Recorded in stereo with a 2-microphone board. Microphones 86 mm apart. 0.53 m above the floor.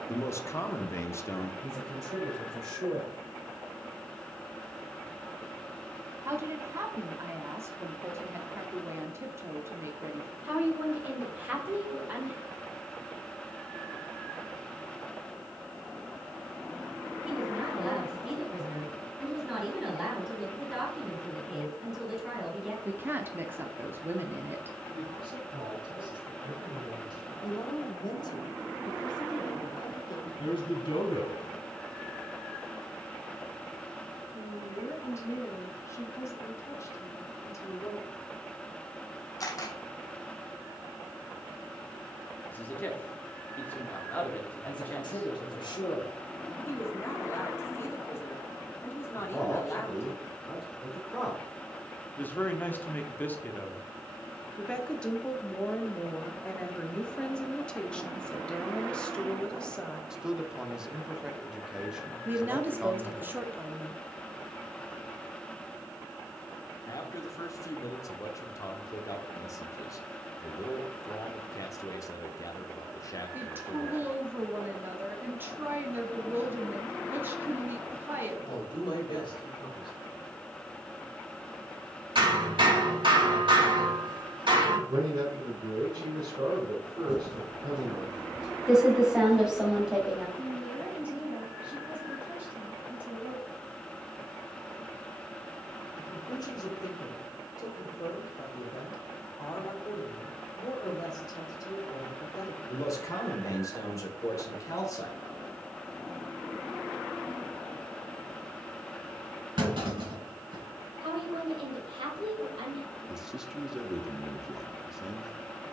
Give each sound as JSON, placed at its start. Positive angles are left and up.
{"t": 0.1, "sound": "a man speaking", "side_deg": 35, "distance_m": 0.8}
{"t": 1.6, "sound": "a man speaking", "side_deg": -40, "distance_m": 2.5}
{"t": 6.2, "sound": "a woman speaking", "side_deg": -30, "distance_m": 1.0}
{"t": 10.4, "sound": "a woman speaking", "side_deg": -20, "distance_m": 2.0}
{"t": 17.2, "sound": "a woman speaking", "side_deg": -10, "distance_m": 4.5}
{"t": 22.9, "sound": "a woman speaking", "side_deg": -25, "distance_m": 0.6}
{"t": 24.9, "sound": "a man speaking", "side_deg": -75, "distance_m": 4.0}
{"t": 27.4, "sound": "a woman speaking", "side_deg": 55, "distance_m": 1.1}
{"t": 30.4, "sound": "a man speaking", "side_deg": 80, "distance_m": 3.5}
{"t": 34.3, "sound": "a woman speaking", "side_deg": 35, "distance_m": 1.5}
{"t": 39.4, "sound": "a camera shutter", "side_deg": 45, "distance_m": 1.7}
{"t": 42.5, "sound": "a man speaking", "side_deg": 20, "distance_m": 1.4}
{"t": 44.7, "sound": "a man speaking", "side_deg": 65, "distance_m": 2.0}
{"t": 46.6, "sound": "a woman speaking", "side_deg": 30, "distance_m": 1.3}
{"t": 49.2, "sound": "a man speaking", "side_deg": -5, "distance_m": 1.4}
{"t": 52.2, "sound": "a man speaking", "side_deg": 20, "distance_m": 0.8}
{"t": 54.6, "sound": "a woman speaking", "side_deg": 10, "distance_m": 1.0}
{"t": 60.1, "sound": "a man speaking", "side_deg": -5, "distance_m": 0.8}
{"t": 62.2, "sound": "a woman speaking", "side_deg": -20, "distance_m": 0.7}
{"t": 66.9, "sound": "a man speaking", "side_deg": 40, "distance_m": 0.9}
{"t": 73.3, "sound": "a woman speaking", "side_deg": -25, "distance_m": 1.0}
{"t": 78.5, "sound": "a woman speaking", "side_deg": 65, "distance_m": 2.5}
{"t": 82.2, "sound": "hammering", "side_deg": -70, "distance_m": 3.5}
{"t": 84.9, "sound": "a man speaking", "side_deg": -55, "distance_m": 2.5}
{"t": 87.1, "sound": "typing on a keyboard", "side_deg": -10, "distance_m": 1.6}
{"t": 90.4, "sound": "a woman speaking", "side_deg": -15, "distance_m": 3.0}
{"t": 96.0, "sound": "a man speaking", "side_deg": 50, "distance_m": 2.0}
{"t": 102.7, "sound": "a man speaking", "side_deg": 40, "distance_m": 1.8}
{"t": 109.6, "sound": "a clunk", "side_deg": -65, "distance_m": 3.5}
{"t": 111.0, "sound": "a woman speaking", "side_deg": -70, "distance_m": 2.0}
{"t": 113.1, "sound": "a man speaking", "side_deg": -5, "distance_m": 0.8}